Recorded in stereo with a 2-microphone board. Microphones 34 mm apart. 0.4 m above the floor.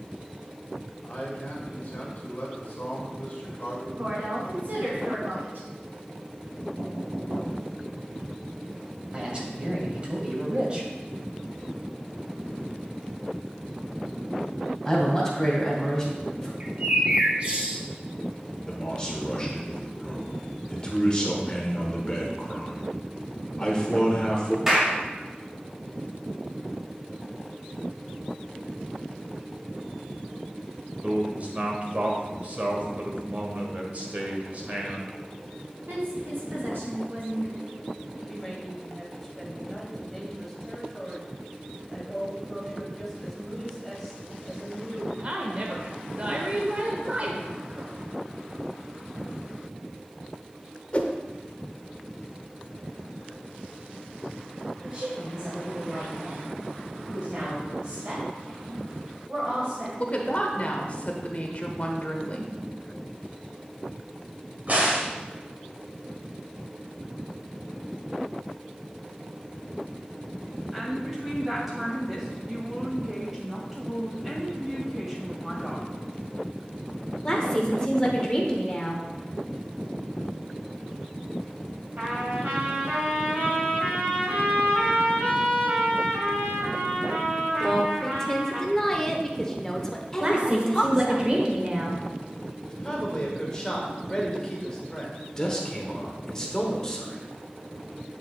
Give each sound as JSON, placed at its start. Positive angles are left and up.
{"t": 1.0, "sound": "a man speaking", "side_deg": 45, "distance_m": 2.0}
{"t": 4.0, "sound": "a woman speaking", "side_deg": -70, "distance_m": 3.5}
{"t": 6.6, "sound": "knocking", "side_deg": -65, "distance_m": 3.0}
{"t": 9.1, "sound": "a man speaking", "side_deg": -30, "distance_m": 2.0}
{"t": 14.8, "sound": "a man speaking", "side_deg": 15, "distance_m": 2.5}
{"t": 16.6, "sound": "a bird", "side_deg": -35, "distance_m": 2.0}
{"t": 18.7, "sound": "a man speaking", "side_deg": 20, "distance_m": 1.3}
{"t": 24.7, "sound": "a clap", "side_deg": -15, "distance_m": 1.9}
{"t": 31.0, "sound": "a man speaking", "side_deg": -45, "distance_m": 1.5}
{"t": 35.9, "sound": "a woman speaking", "side_deg": -65, "distance_m": 3.0}
{"t": 38.3, "sound": "a woman speaking", "side_deg": 5, "distance_m": 1.8}
{"t": 45.2, "sound": "a woman speaking", "side_deg": -40, "distance_m": 0.9}
{"t": 50.9, "sound": "a whoosh", "side_deg": 35, "distance_m": 0.7}
{"t": 54.8, "sound": "a woman speaking", "side_deg": -25, "distance_m": 1.8}
{"t": 60.0, "sound": "a woman speaking", "side_deg": 40, "distance_m": 1.0}
{"t": 64.7, "sound": "a crack", "side_deg": -45, "distance_m": 1.4}
{"t": 70.7, "sound": "a woman speaking", "side_deg": -10, "distance_m": 1.9}
{"t": 77.2, "sound": "a woman speaking", "side_deg": 20, "distance_m": 1.0}
{"t": 82.0, "sound": "a trumpet", "side_deg": -55, "distance_m": 2.5}
{"t": 87.6, "sound": "a woman speaking", "side_deg": 15, "distance_m": 0.8}
{"t": 90.2, "sound": "a woman speaking", "side_deg": -30, "distance_m": 1.1}
{"t": 92.6, "sound": "a man speaking", "side_deg": 20, "distance_m": 1.5}
{"t": 95.4, "sound": "a man speaking", "side_deg": 15, "distance_m": 1.0}